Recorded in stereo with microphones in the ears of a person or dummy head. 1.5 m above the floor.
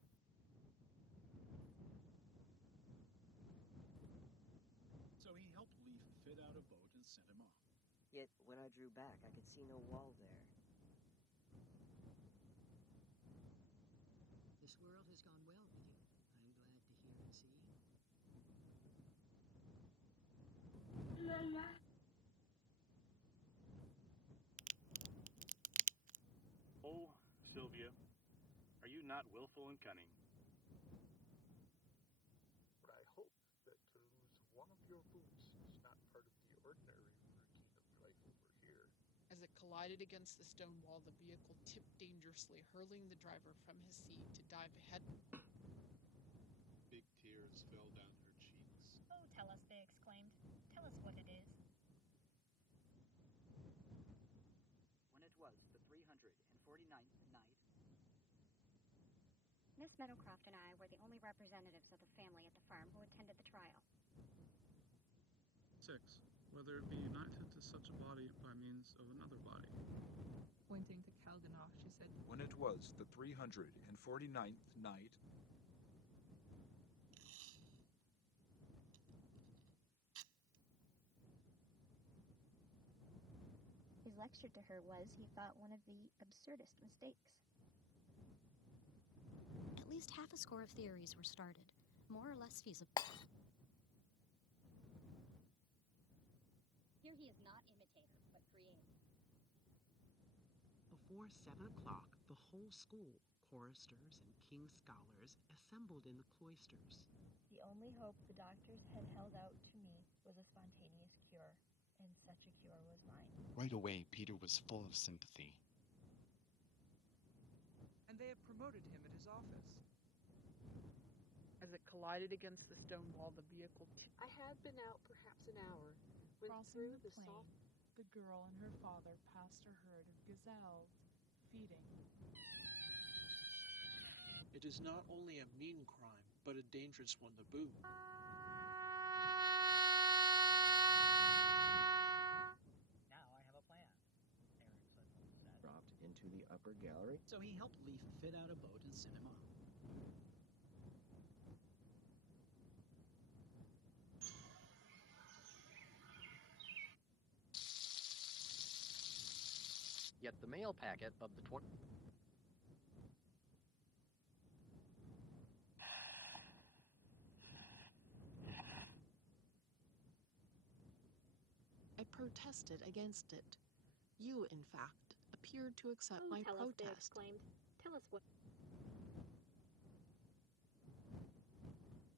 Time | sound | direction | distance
5.2 | a man speaking | 80° right | ?
8.1 | a man speaking | 15° left (ahead or behind) | ?
14.6 | a man speaking | 75° right (ahead or behind) | ?
21.2 | a child speaking | 30° left (ahead or behind) | ?
24.6 | a crack | 40° right (ahead or behind) | ?
26.8 | a man speaking | 15° right (ahead or behind) | ?
32.8 | a man speaking | 20° left (ahead or behind) | ?
39.3 | a woman speaking | 35° left (ahead or behind) | ?
45.3 | a snare drum | 10° right (ahead or behind) | ?
46.9 | a man speaking | 45° right (ahead or behind) | ?
49.1 | a woman speaking | 45° right (ahead or behind) | ?
55.1 | a man speaking | 15° right (ahead or behind) | ?
59.8 | a woman speaking | 15° right (ahead or behind) | ?
65.8 | a man speaking | 85° right | ?
70.7 | a woman speaking | 85° right | ?
72.3 | a man speaking | 55° left (ahead or behind) | ?
77.1 | tape being pulled | 80° right | ?
84.0 | a woman speaking | 20° right (ahead or behind) | ?
89.8 | a woman speaking | 75° left (ahead or behind) | ?
93.0 | breaking glass | 15° left (ahead or behind) | ?
97.0 | a woman speaking | 30° right (ahead or behind) | ?
100.9 | a woman speaking | 5° right (ahead or behind) | ?
107.5 | a woman speaking | 10° right (ahead or behind) | ?
113.6 | a man speaking | 35° left (ahead or behind) | ?
118.1 | a woman speaking | 55° right (ahead or behind) | ?
121.6 | a woman speaking | 10° right (ahead or behind) | ?
124.2 | a woman speaking | 20° left (ahead or behind) | ?
126.5 | a woman speaking | 65° right (ahead or behind) | ?
132.3 | a squeak | 10° right (ahead or behind) | ?
134.5 | a woman speaking | 60° right (ahead or behind) | ?
137.8 | a trumpet | 20° right (ahead or behind) | ?
143.1 | a man speaking | 10° left (ahead or behind) | ?
145.6 | a man speaking | 60° right (ahead or behind) | ?
147.3 | a man speaking | 80° right | ?
154.2 | a bird | 65° right (ahead or behind) | ?
157.5 | frying | 30° left (ahead or behind) | ?
160.2 | a man speaking | 5° right (ahead or behind) | ?
165.8 | a whoosh | 15° right (ahead or behind) | ?
172.0 | a woman speaking | 70° right (ahead or behind) | ?
176.2 | a woman speaking | 55° right (ahead or behind) | ?